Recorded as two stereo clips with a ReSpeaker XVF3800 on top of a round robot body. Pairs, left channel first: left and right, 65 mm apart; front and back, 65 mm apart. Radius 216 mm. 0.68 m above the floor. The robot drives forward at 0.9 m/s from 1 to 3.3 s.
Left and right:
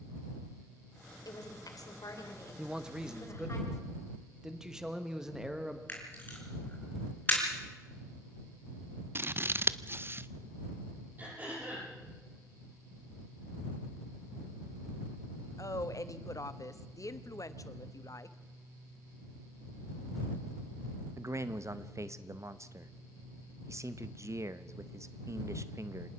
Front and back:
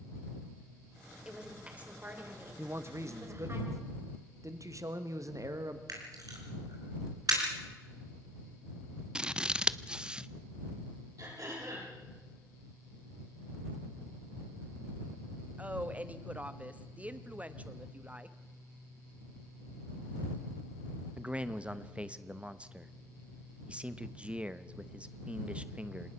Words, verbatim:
It was an excellent bargain we made. He wants reasons, good ones. Didn't you show him he was an error of... Oh, any good office. The influential, if you like. A grin was on the face of the monster. He seemed to jeer as with his fiendish finger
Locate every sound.
1.2 s a woman speaking: 100° left, 3 m; by 3.6 s 130° left, 3.5 m
2.6 s a man speaking: 155° right, 1.0 m; by 5.8 s 170° right, 1.4 m
5.9 s a camera shutter: 150° left, 3.5 m
9.2 s scissors: 110° right, 0.8 m
11.2 s throat clearing: 150° right, 9 m
15.6 s a woman speaking: 115° left, 1.1 m
21.2 s a man speaking: 110° right, 1.1 m